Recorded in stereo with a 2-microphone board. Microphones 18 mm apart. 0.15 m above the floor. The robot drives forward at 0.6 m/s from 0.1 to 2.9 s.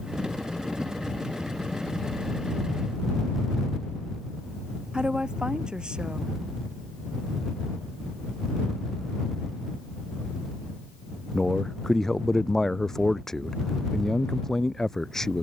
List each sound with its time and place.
4.9 s a woman speaking: 50° right (ahead or behind)
11.3 s a man speaking: 25° left (ahead or behind)